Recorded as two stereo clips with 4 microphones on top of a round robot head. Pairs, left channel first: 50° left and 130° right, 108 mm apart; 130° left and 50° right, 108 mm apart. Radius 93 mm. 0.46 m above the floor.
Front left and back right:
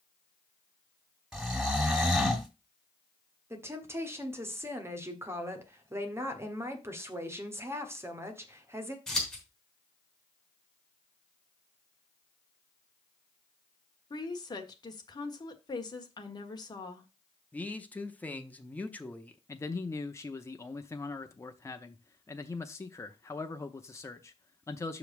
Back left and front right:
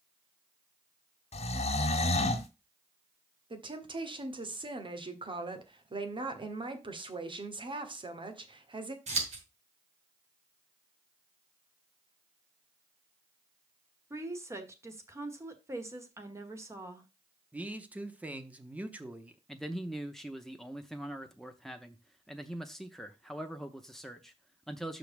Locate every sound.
1.3 s snoring: 145° left, 1.8 m
3.5 s a woman speaking: 70° right, 1.7 m
9.1 s scissors: 35° right, 4 m
14.1 s a woman speaking: 10° left, 1.6 m
17.5 s a man speaking: straight ahead, 1.1 m
19.5 s a man speaking: 45° left, 0.8 m